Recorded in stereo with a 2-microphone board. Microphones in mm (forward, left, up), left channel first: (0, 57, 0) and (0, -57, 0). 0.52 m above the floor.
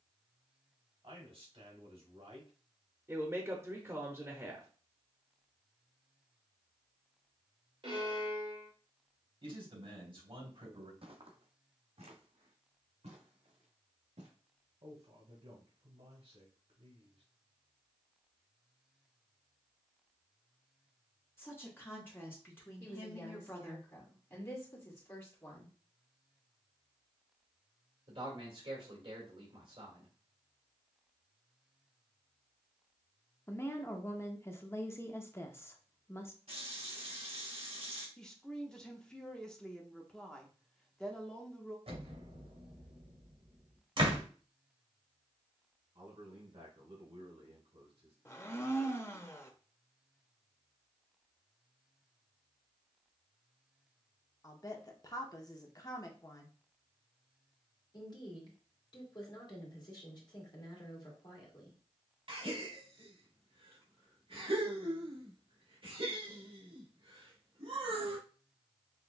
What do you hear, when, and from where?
1.0 s a man speaking: 55° right (ahead or behind), 2 m; by 2.5 s 65° right (ahead or behind), 3 m
3.1 s a man speaking: 20° right (ahead or behind), 0.9 m
7.8 s a violin: 50° right (ahead or behind), 2.5 m
9.4 s a man speaking: 50° right (ahead or behind), 3 m
11.0 s footsteps: 55° right (ahead or behind), 1.3 m; by 14.3 s 65° right (ahead or behind), 3.5 m
14.8 s a man speaking: 65° right (ahead or behind), 1.5 m
21.4 s a woman speaking: 20° left (ahead or behind), 1.2 m
22.8 s a woman speaking: 20° left (ahead or behind), 1.8 m
28.1 s a man speaking: 50° right (ahead or behind), 1.9 m
33.5 s a woman speaking: 20° left (ahead or behind), 0.7 m
36.5 s a running tap: 55° right (ahead or behind), 3 m
38.2 s a woman speaking: 5° left (ahead or behind), 0.8 m
41.9 s an explosion: 60° right (ahead or behind), 2.5 m
44.0 s a door slam: 45° right (ahead or behind), 1.8 m
46.0 s a man speaking: 65° right (ahead or behind), 2 m
48.2 s a blender: 25° left (ahead or behind), 0.6 m
54.4 s a woman speaking: 35° left (ahead or behind), 0.7 m
57.9 s a woman speaking: 40° left (ahead or behind), 1.7 m
62.3 s a gasp: 50° right (ahead or behind), 1.7 m